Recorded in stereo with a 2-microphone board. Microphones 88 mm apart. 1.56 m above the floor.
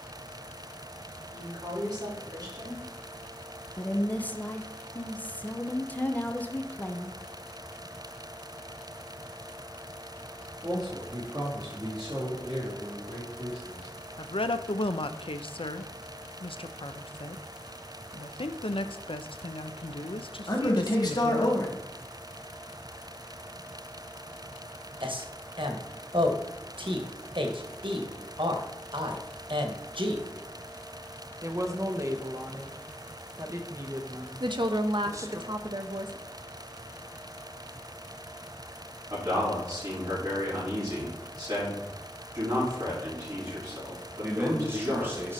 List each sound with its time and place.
1.3 s a woman speaking: 45° right (ahead or behind), 4.5 m
3.8 s a woman speaking: 20° left (ahead or behind), 0.8 m
10.6 s a man speaking: 55° right (ahead or behind), 3 m
14.2 s a woman speaking: 80° left, 0.6 m
20.5 s a man speaking: 45° left (ahead or behind), 1.9 m
25.0 s a man speaking: 70° right (ahead or behind), 1.3 m
31.4 s a woman speaking: 35° right (ahead or behind), 1.1 m
34.4 s a woman speaking: 60° right (ahead or behind), 0.7 m
39.1 s a man speaking: 45° right (ahead or behind), 5 m
44.2 s a man speaking: 25° right (ahead or behind), 1.2 m